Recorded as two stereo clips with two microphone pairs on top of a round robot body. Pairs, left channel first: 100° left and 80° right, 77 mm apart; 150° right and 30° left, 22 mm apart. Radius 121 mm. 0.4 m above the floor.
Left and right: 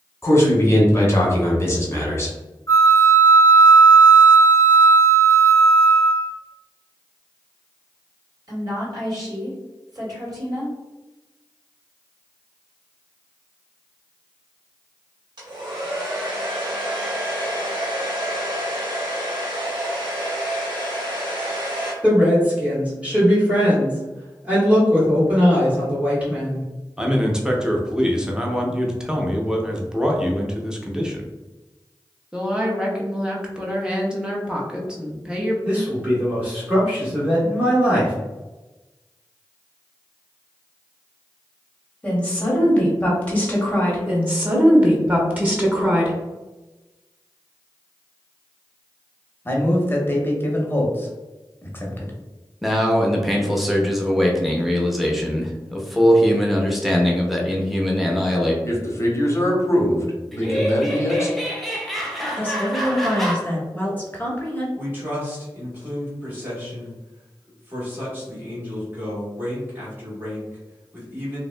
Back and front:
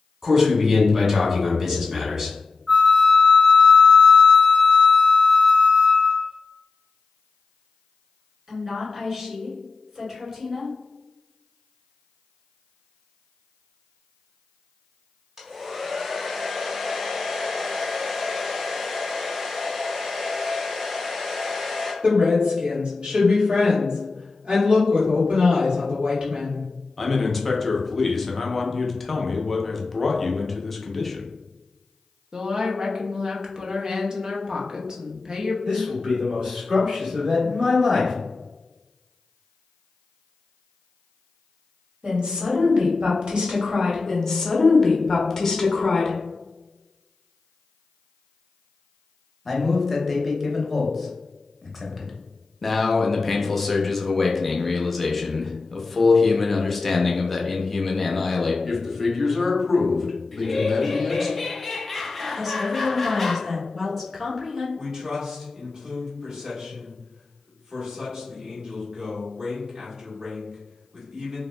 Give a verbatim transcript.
Of course, we begin by talking on business matters. "Am not I she?" said Trotina. The Redskins should be friends and look with open eyes on the white men. I'm an inspector of police, and I want you to tell me what has brought you into this condition. So I reckon we'll have to put our hands in our pockets and pay your... This will be the most scrumptious event in my life. Then suddenly Baptista cried, then suddenly Baptista cried. I move that they be given holds. Accepted. Now, in the painful surges of awakening realization, the full human understanding of that inhuman annihilate. If the figures are approved, we can then begin. Let's go to our minds then, whilst comprehend. We trust in plumed procession, for such the angels go, rank after rank, with even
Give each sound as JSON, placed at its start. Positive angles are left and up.
{"t": 0.2, "sound": "a man speaking", "azimuth_deg": 105, "distance_m": 1.5}
{"t": 2.7, "sound": "a flute", "azimuth_deg": 95, "distance_m": 1.2}
{"t": 8.5, "sound": "a woman speaking", "azimuth_deg": -40, "distance_m": 1.9}
{"t": 15.4, "sound": "a hair dryer", "azimuth_deg": -45, "distance_m": 0.9}
{"t": 22.0, "sound": "a woman speaking", "azimuth_deg": -5, "distance_m": 1.5}
{"t": 27.0, "sound": "a man speaking", "azimuth_deg": -170, "distance_m": 0.7}
{"t": 32.3, "sound": "a woman speaking", "azimuth_deg": 5, "distance_m": 0.8}
{"t": 35.6, "sound": "a man speaking", "azimuth_deg": 0, "distance_m": 1.7}
{"t": 42.0, "sound": "a woman speaking", "azimuth_deg": 45, "distance_m": 1.3}
{"t": 44.1, "sound": "a woman speaking", "azimuth_deg": -145, "distance_m": 0.9}
{"t": 49.5, "sound": "a man speaking", "azimuth_deg": 130, "distance_m": 0.9}
{"t": 52.6, "sound": "a man speaking", "azimuth_deg": 175, "distance_m": 0.8}
{"t": 58.6, "sound": "a man speaking", "azimuth_deg": 120, "distance_m": 1.0}
{"t": 60.3, "sound": "laughter", "azimuth_deg": 170, "distance_m": 1.0}
{"t": 62.4, "sound": "a woman speaking", "azimuth_deg": 125, "distance_m": 1.6}
{"t": 64.8, "sound": "a man speaking", "azimuth_deg": -15, "distance_m": 1.7}